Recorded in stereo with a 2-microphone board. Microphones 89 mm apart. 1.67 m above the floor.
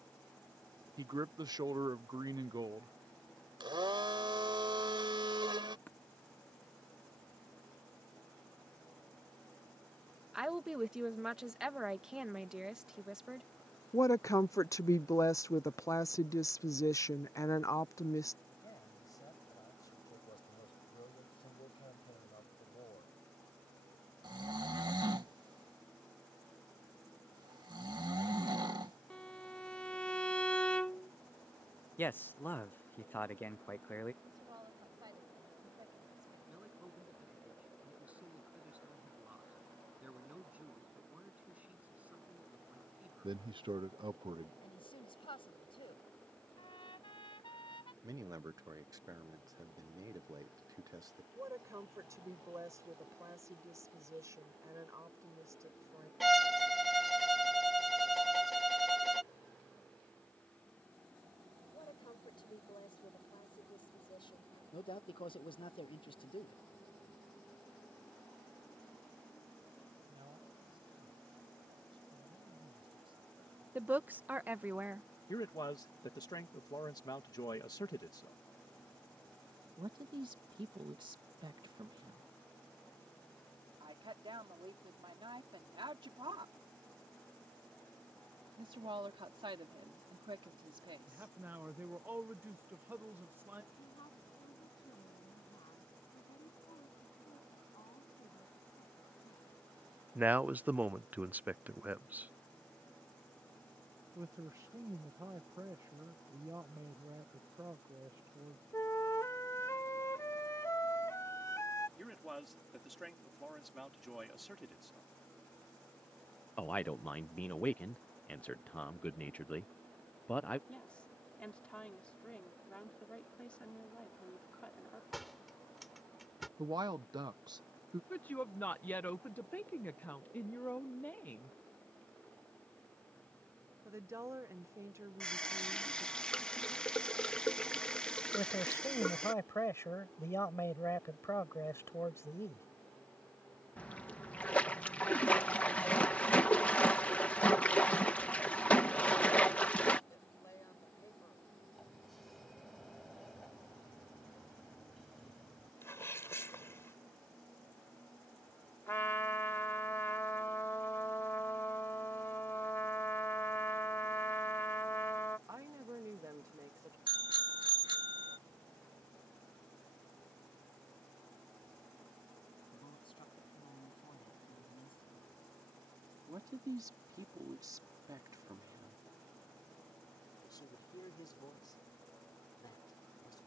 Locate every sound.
1.0 s a man speaking: 50° right (ahead or behind)
3.6 s a blender: 65° right (ahead or behind)
5.9 s tapping: 20° left (ahead or behind)
10.3 s a woman speaking: 10° right (ahead or behind)
13.9 s a woman speaking: 35° left (ahead or behind)
18.5 s a man speaking: 40° left (ahead or behind)
20.1 s a man speaking: 85° left
24.2 s snoring: 55° right (ahead or behind)
29.1 s a violin: 10° left (ahead or behind)
32.0 s a man speaking: 20° left (ahead or behind)
34.2 s a woman speaking: 50° right (ahead or behind)
36.5 s a man speaking: 15° right (ahead or behind)
43.2 s a man speaking: 65° right (ahead or behind)
44.6 s a woman speaking: 80° left
46.6 s a trumpet: 75° left (ahead or behind)
48.0 s a man speaking: 45° right (ahead or behind)
51.4 s a woman speaking: 40° right (ahead or behind)
56.2 s a violin: centre (ahead or behind)
61.7 s a woman speaking: 70° left (ahead or behind)
64.7 s a man speaking: 80° left
70.1 s a man speaking: 75° right (ahead or behind)
73.8 s a woman speaking: 20° right (ahead or behind)
75.3 s a man speaking: 50° left (ahead or behind)
79.8 s a man speaking: 65° right (ahead or behind)
83.8 s a woman speaking: 75° right (ahead or behind)
88.6 s a woman speaking: 75° right (ahead or behind)
91.1 s a man speaking: 25° right (ahead or behind)
93.7 s a woman speaking: 60° left (ahead or behind)
100.2 s a man speaking: 20° right (ahead or behind)
104.2 s a man speaking: 40° right (ahead or behind)
108.7 s a flute: 35° left (ahead or behind)
112.0 s a man speaking: centre (ahead or behind)
116.6 s a man speaking: 15° left (ahead or behind)
120.7 s a woman speaking: 10° left (ahead or behind)
125.1 s a door slam: centre (ahead or behind)
126.6 s a woman speaking: 55° right (ahead or behind)
128.1 s a woman speaking: 20° left (ahead or behind)
133.8 s a woman speaking: 30° right (ahead or behind)
135.2 s a running tap: 10° left (ahead or behind)
138.3 s a man speaking: 30° left (ahead or behind)
143.8 s a splash: 15° left (ahead or behind)
150.1 s a woman speaking: 35° left (ahead or behind)
151.8 s a sliding door: centre (ahead or behind)
155.8 s a sneeze: 30° left (ahead or behind)
158.9 s a trumpet: 25° left (ahead or behind)
165.5 s a woman speaking: 40° right (ahead or behind)
167.1 s a bicycle bell: 70° right (ahead or behind)
172.7 s a man speaking: 80° left
176.3 s a man speaking: 45° right (ahead or behind)
180.4 s a man speaking: 50° left (ahead or behind)